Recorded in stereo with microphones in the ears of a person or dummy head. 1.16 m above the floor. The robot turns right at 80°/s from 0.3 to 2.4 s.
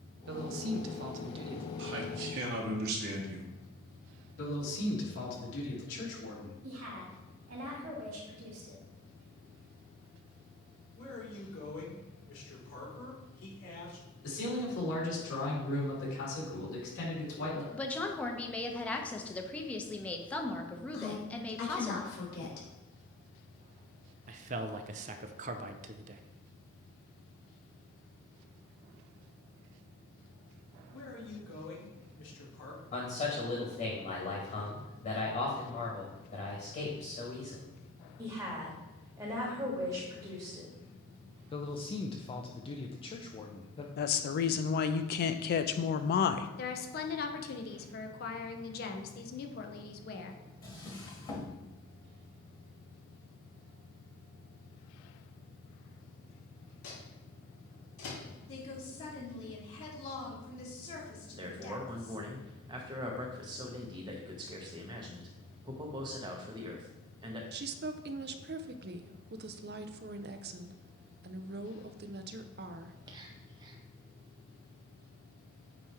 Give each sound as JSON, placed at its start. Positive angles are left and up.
{"t": 0.3, "sound": "a man speaking", "azimuth_deg": -120, "distance_m": 1.0}
{"t": 1.8, "sound": "a man speaking", "azimuth_deg": -115, "distance_m": 1.1}
{"t": 4.4, "sound": "a man speaking", "side_deg": 70, "distance_m": 3.0}
{"t": 6.6, "sound": "a woman speaking", "side_deg": -80, "distance_m": 2.5}
{"t": 11.0, "sound": "a man speaking", "side_deg": 75, "distance_m": 3.5}
{"t": 14.2, "sound": "a man speaking", "side_deg": 70, "distance_m": 3.5}
{"t": 17.7, "sound": "a woman speaking", "side_deg": 10, "distance_m": 0.8}
{"t": 20.9, "sound": "a woman speaking", "side_deg": 55, "distance_m": 3.5}
{"t": 24.3, "sound": "a man speaking", "side_deg": -35, "distance_m": 0.6}
{"t": 30.9, "sound": "a man speaking", "side_deg": 70, "distance_m": 2.5}
{"t": 32.9, "sound": "a man speaking", "side_deg": 35, "distance_m": 1.6}
{"t": 38.2, "sound": "a woman speaking", "side_deg": -20, "distance_m": 2.0}
{"t": 41.5, "sound": "a man speaking", "side_deg": 30, "distance_m": 0.7}
{"t": 44.0, "sound": "a woman speaking", "side_deg": 55, "distance_m": 0.5}
{"t": 46.6, "sound": "a woman speaking", "side_deg": 50, "distance_m": 0.9}
{"t": 50.6, "sound": "a drawer", "side_deg": 25, "distance_m": 1.3}
{"t": 56.8, "sound": "a microwave", "side_deg": 75, "distance_m": 1.8}
{"t": 58.5, "sound": "a woman speaking", "side_deg": 35, "distance_m": 2.5}
{"t": 61.4, "sound": "a man speaking", "side_deg": -25, "distance_m": 1.2}
{"t": 67.5, "sound": "a woman speaking", "side_deg": -50, "distance_m": 0.5}
{"t": 73.1, "sound": "whispering", "side_deg": -20, "distance_m": 1.0}